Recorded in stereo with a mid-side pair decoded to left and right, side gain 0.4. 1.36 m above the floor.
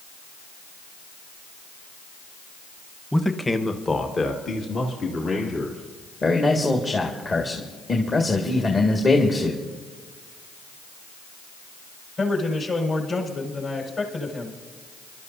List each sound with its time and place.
3.1 s a man speaking: 5° left, 1.1 m; by 5.8 s 65° left, 3 m
6.2 s a man speaking: 40° left, 2.0 m
12.2 s a man speaking: 45° left, 5 m